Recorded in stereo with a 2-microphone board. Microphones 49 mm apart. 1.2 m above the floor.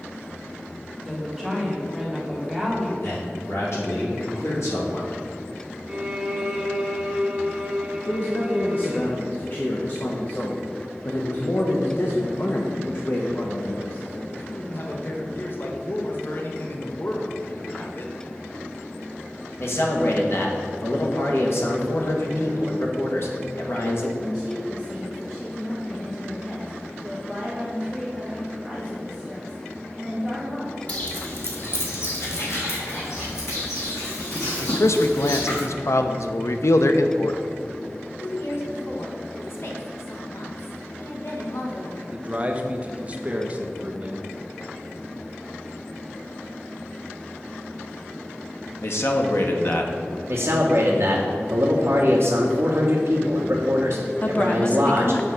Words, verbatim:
The giant ran up a valley and gradually cleared somewhat. It was nothing of a skirmish to cheer his fine soul, but it was more than the distant learning which weighed upon the hills. You didn't have a pair of ears like yours for anything in the world. They celebrated that, a little party of some four hundred people and reporters at Ryan's and a cursory glance at these problems will reveal their import. Years before, the space was not lost. It had been in London. It drives me to despair, said Ferdinand. They celebrated that. They celebrated that, the little party of some four hundred people and reporters at Ryan's Lodge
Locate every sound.
1.1 s a woman speaking: centre (ahead or behind), 2.5 m
3.0 s a man speaking: 70° left (ahead or behind), 2.5 m
5.9 s a violin: 5° right (ahead or behind), 2.5 m
8.1 s a man speaking: 45° left (ahead or behind), 0.9 m
14.4 s a man speaking: 50° left (ahead or behind), 1.1 m
19.6 s a man speaking: 55° left (ahead or behind), 1.5 m
24.2 s a woman speaking: 5° left (ahead or behind), 1.5 m
30.9 s footsteps: 30° left (ahead or behind), 1.5 m; by 35.6 s 70° left (ahead or behind), 5.5 m
34.6 s a man speaking: 70° left (ahead or behind), 0.6 m
38.2 s a woman speaking: 55° left (ahead or behind), 1.6 m
42.1 s a man speaking: 30° right (ahead or behind), 0.9 m
48.8 s a man speaking: 55° left (ahead or behind), 1.1 m
50.3 s a man speaking: 55° right (ahead or behind), 1.5 m
54.2 s a woman speaking: 35° left (ahead or behind), 0.6 m